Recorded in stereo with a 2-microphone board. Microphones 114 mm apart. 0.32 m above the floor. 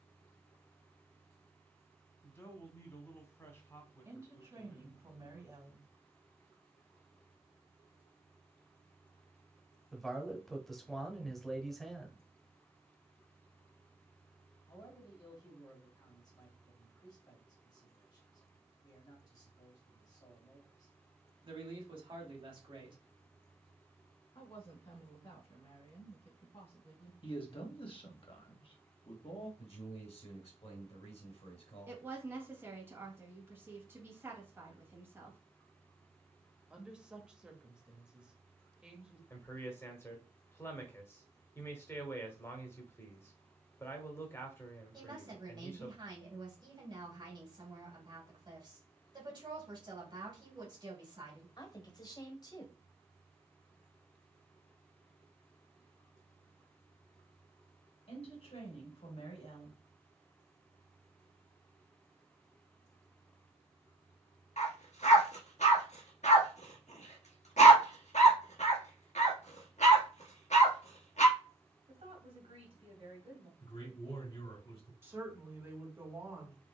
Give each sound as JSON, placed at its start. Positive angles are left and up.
{"t": 2.2, "sound": "a man speaking", "side_deg": 25, "distance_m": 1.4}
{"t": 4.0, "sound": "a woman speaking", "side_deg": -30, "distance_m": 2.5}
{"t": 9.9, "sound": "a man speaking", "side_deg": 5, "distance_m": 1.2}
{"t": 14.7, "sound": "a man speaking", "side_deg": 35, "distance_m": 2.5}
{"t": 21.4, "sound": "a man speaking", "side_deg": -45, "distance_m": 1.8}
{"t": 24.4, "sound": "a woman speaking", "side_deg": 55, "distance_m": 2.0}
{"t": 27.2, "sound": "a man speaking", "side_deg": 50, "distance_m": 1.5}
{"t": 29.6, "sound": "a man speaking", "side_deg": 60, "distance_m": 1.9}
{"t": 31.9, "sound": "a woman speaking", "side_deg": -20, "distance_m": 2.0}
{"t": 36.7, "sound": "a woman speaking", "side_deg": -5, "distance_m": 1.0}
{"t": 39.3, "sound": "a man speaking", "side_deg": 20, "distance_m": 1.1}
{"t": 44.9, "sound": "a woman speaking", "side_deg": -40, "distance_m": 2.0}
{"t": 51.6, "sound": "a woman speaking", "side_deg": 35, "distance_m": 1.2}
{"t": 58.1, "sound": "a woman speaking", "side_deg": 55, "distance_m": 2.0}
{"t": 64.6, "sound": "a dog barking", "side_deg": 80, "distance_m": 1.4}
{"t": 71.9, "sound": "a woman speaking", "side_deg": -55, "distance_m": 1.7}
{"t": 73.6, "sound": "a man speaking", "side_deg": 45, "distance_m": 2.5}
{"t": 75.0, "sound": "a woman speaking", "side_deg": -20, "distance_m": 2.5}